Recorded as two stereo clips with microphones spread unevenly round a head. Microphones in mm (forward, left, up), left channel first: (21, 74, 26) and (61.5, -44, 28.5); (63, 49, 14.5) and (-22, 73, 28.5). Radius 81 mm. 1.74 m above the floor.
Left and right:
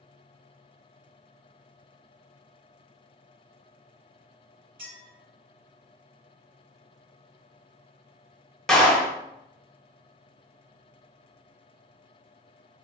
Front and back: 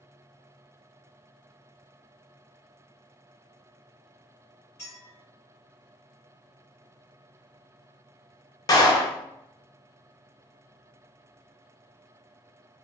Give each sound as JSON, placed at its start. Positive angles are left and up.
{"t": 4.8, "sound": "a clink", "azimuth_deg": -90, "distance_m": 1.1}
{"t": 8.7, "sound": "a clap", "azimuth_deg": 20, "distance_m": 0.6}